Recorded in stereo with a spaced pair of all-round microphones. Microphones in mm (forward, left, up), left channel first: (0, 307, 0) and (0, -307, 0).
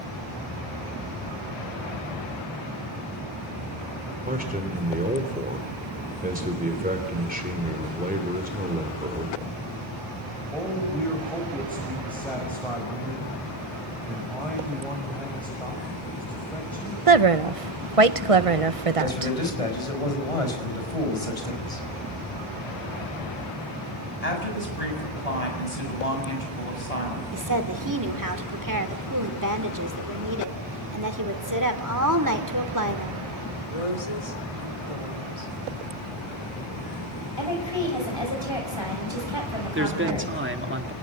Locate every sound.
4.3 s a man speaking: 15° right (ahead or behind), 3 m
10.5 s a man speaking: 5° left (ahead or behind), 6.5 m
17.1 s a woman speaking: 60° right (ahead or behind), 1.0 m
19.0 s a man speaking: 65° left (ahead or behind), 5.5 m
24.2 s a woman speaking: 80° left, 7 m
27.3 s a woman speaking: 30° right (ahead or behind), 2.5 m
33.7 s a woman speaking: 65° left (ahead or behind), 3 m
37.4 s a woman speaking: 40° left (ahead or behind), 7 m
39.8 s a man speaking: 20° right (ahead or behind), 1.7 m